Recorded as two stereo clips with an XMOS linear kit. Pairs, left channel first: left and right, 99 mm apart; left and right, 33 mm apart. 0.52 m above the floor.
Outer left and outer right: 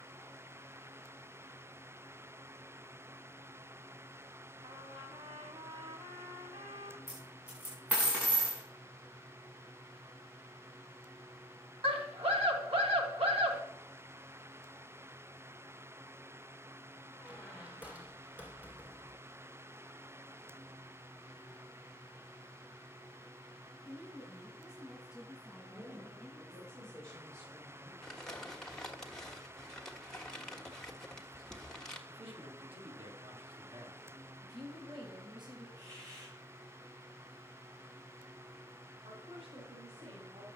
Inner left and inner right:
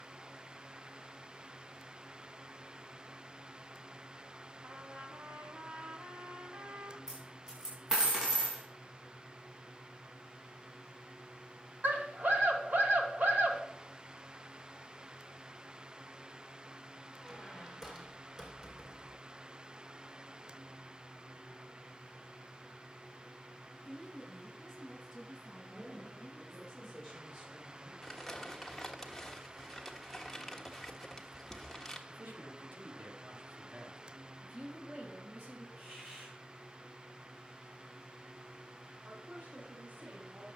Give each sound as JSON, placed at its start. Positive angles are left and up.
{"t": 4.6, "sound": "a trumpet", "side_deg": -80, "distance_m": 2.0}
{"t": 7.1, "sound": "a dropped coin", "side_deg": -20, "distance_m": 8.5}
{"t": 11.8, "sound": "a scream", "side_deg": -75, "distance_m": 3.5}
{"t": 17.2, "sound": "a squeak", "side_deg": -15, "distance_m": 3.0}
{"t": 23.9, "sound": "a woman speaking", "side_deg": -10, "distance_m": 6.5}
{"t": 25.6, "sound": "a woman speaking", "side_deg": -30, "distance_m": 6.5}
{"t": 28.0, "sound": "crumpling", "side_deg": 5, "distance_m": 1.4}
{"t": 32.1, "sound": "a man speaking", "side_deg": -70, "distance_m": 3.5}
{"t": 34.4, "sound": "a woman speaking", "side_deg": -50, "distance_m": 3.5}
{"t": 35.8, "sound": "a hiss", "side_deg": -40, "distance_m": 8.0}
{"t": 39.0, "sound": "a woman speaking", "side_deg": -75, "distance_m": 4.0}